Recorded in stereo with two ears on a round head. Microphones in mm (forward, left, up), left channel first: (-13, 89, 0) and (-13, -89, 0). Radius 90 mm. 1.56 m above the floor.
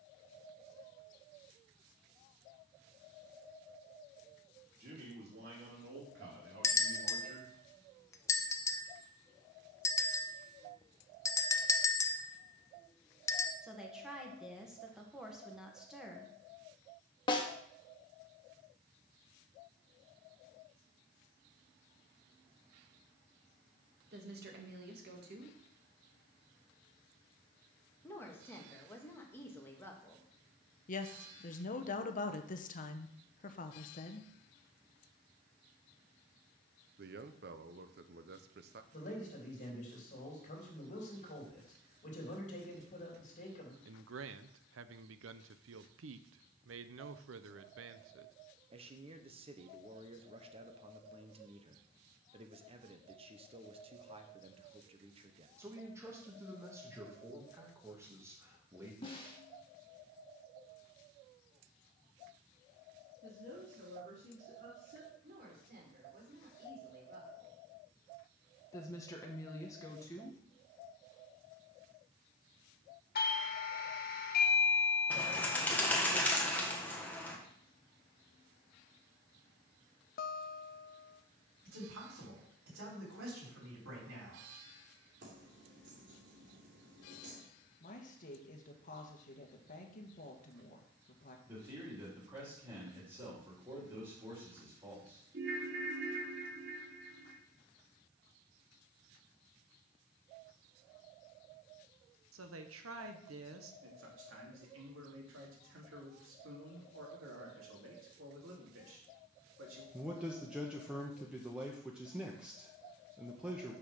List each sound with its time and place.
4.8 s a man speaking: 50° right (ahead or behind), 3 m; by 7.5 s 80° right, 3.5 m
6.6 s a bell: 15° left (ahead or behind), 0.6 m
13.6 s a woman speaking: 5° right (ahead or behind), 1.4 m
17.3 s a snare drum: 25° left (ahead or behind), 1.1 m
24.1 s a woman speaking: 60° right (ahead or behind), 2 m
28.0 s a woman speaking: 10° left (ahead or behind), 1.8 m
30.9 s a woman speaking: 45° left (ahead or behind), 0.9 m
37.0 s a man speaking: 55° right (ahead or behind), 0.7 m
38.9 s a man speaking: 45° left (ahead or behind), 3 m
43.9 s a man speaking: 80° right, 0.6 m
48.7 s a man speaking: 30° right (ahead or behind), 1.1 m
55.6 s a man speaking: 15° right (ahead or behind), 2.5 m
59.0 s a snare drum: 25° left (ahead or behind), 1.5 m
63.2 s a woman speaking: 60° right (ahead or behind), 3 m
65.2 s a woman speaking: 55° right (ahead or behind), 4 m
68.7 s a woman speaking: 15° left (ahead or behind), 1.3 m
73.2 s a doorbell: 50° left (ahead or behind), 1.1 m
75.1 s a bird: 10° left (ahead or behind), 1.7 m
80.2 s a guitar: 50° left (ahead or behind), 0.5 m
81.7 s a man speaking: 85° right, 4.5 m
85.2 s keys jangling: 65° right (ahead or behind), 3 m
87.8 s a woman speaking: 45° left (ahead or behind), 1.6 m
91.5 s a man speaking: 25° right (ahead or behind), 3.5 m
95.3 s a ringtone: 55° right (ahead or behind), 2.5 m
102.3 s a woman speaking: 80° right, 1.2 m
103.8 s a man speaking: 75° right (ahead or behind), 3 m
109.9 s a man speaking: 5° right (ahead or behind), 0.9 m